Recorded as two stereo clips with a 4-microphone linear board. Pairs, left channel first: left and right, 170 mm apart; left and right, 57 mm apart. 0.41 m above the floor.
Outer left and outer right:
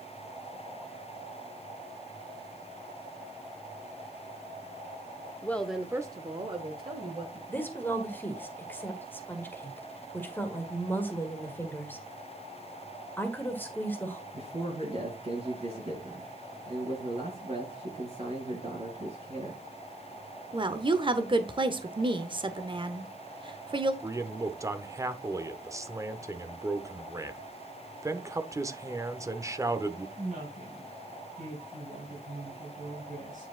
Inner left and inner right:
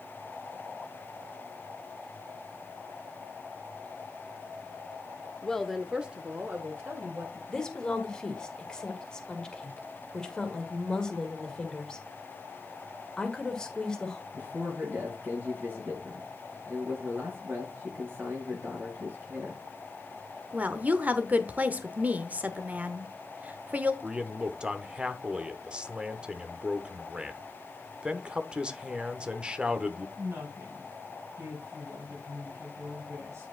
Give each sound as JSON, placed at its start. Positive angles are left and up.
{"t": 5.4, "sound": "a woman speaking", "side_deg": 10, "distance_m": 0.8}
{"t": 7.5, "sound": "a woman speaking", "side_deg": 10, "distance_m": 1.8}
{"t": 14.3, "sound": "a man speaking", "side_deg": -40, "distance_m": 7.0}
{"t": 20.5, "sound": "a woman speaking", "side_deg": -30, "distance_m": 0.8}
{"t": 24.0, "sound": "a man speaking", "side_deg": -20, "distance_m": 0.8}
{"t": 30.2, "sound": "a woman speaking", "side_deg": -50, "distance_m": 4.0}